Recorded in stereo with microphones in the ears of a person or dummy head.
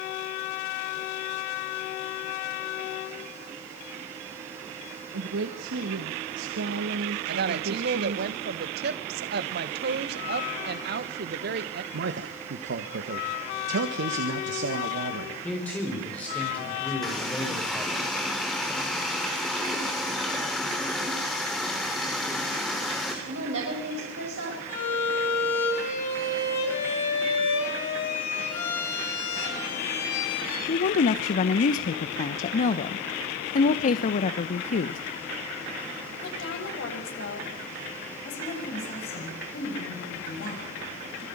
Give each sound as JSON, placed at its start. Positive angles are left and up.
{"t": 5.1, "sound": "a woman speaking", "side_deg": -70, "distance_m": 1.4}
{"t": 7.3, "sound": "a woman speaking", "side_deg": -55, "distance_m": 1.2}
{"t": 11.9, "sound": "a man speaking", "side_deg": -60, "distance_m": 1.3}
{"t": 15.4, "sound": "a man speaking", "side_deg": 15, "distance_m": 5.5}
{"t": 17.0, "sound": "a running tap", "side_deg": 5, "distance_m": 3.5}
{"t": 23.2, "sound": "a woman speaking", "side_deg": -80, "distance_m": 5.5}
{"t": 24.7, "sound": "a violin", "side_deg": 50, "distance_m": 9.0}
{"t": 30.7, "sound": "a woman speaking", "side_deg": 50, "distance_m": 0.8}
{"t": 36.2, "sound": "a woman speaking", "side_deg": 85, "distance_m": 7.5}
{"t": 38.2, "sound": "a woman speaking", "side_deg": 55, "distance_m": 7.5}